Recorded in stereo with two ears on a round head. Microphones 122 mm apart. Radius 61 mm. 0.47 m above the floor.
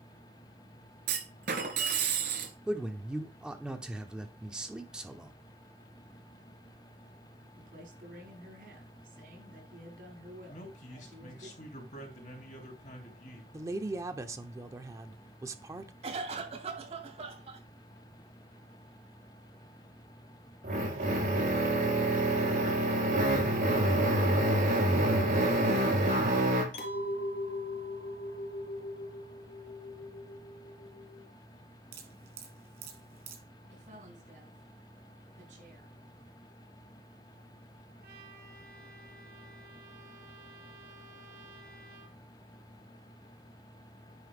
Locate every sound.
1.1 s a clunk: 75° right (ahead or behind), 2 m
2.7 s a man speaking: 5° right (ahead or behind), 1.0 m
7.5 s a man speaking: 70° right (ahead or behind), 5 m
10.5 s a man speaking: 60° left (ahead or behind), 3 m
13.5 s a woman speaking: 20° right (ahead or behind), 0.8 m
16.0 s a cough: 50° right (ahead or behind), 2.5 m
20.6 s a drill: 65° right (ahead or behind), 4.5 m
26.7 s a clink: 85° left, 2.5 m
31.9 s dripping: 80° right, 4 m
33.7 s a woman speaking: 60° right (ahead or behind), 4.5 m
38.0 s a trumpet: 90° right, 4 m